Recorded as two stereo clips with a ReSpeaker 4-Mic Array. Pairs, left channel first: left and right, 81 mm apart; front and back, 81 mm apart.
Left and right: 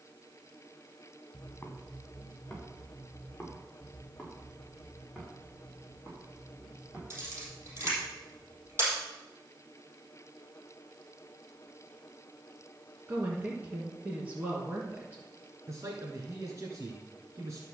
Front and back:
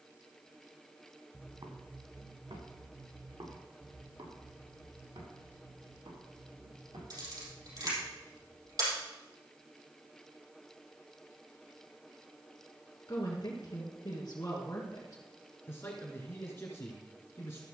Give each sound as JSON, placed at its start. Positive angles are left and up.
{"t": 1.3, "sound": "footsteps", "azimuth_deg": 150, "distance_m": 3.0}
{"t": 7.1, "sound": "a camera shutter", "azimuth_deg": -145, "distance_m": 4.0}
{"t": 13.1, "sound": "a woman speaking", "azimuth_deg": -35, "distance_m": 2.0}
{"t": 15.7, "sound": "a man speaking", "azimuth_deg": -50, "distance_m": 1.8}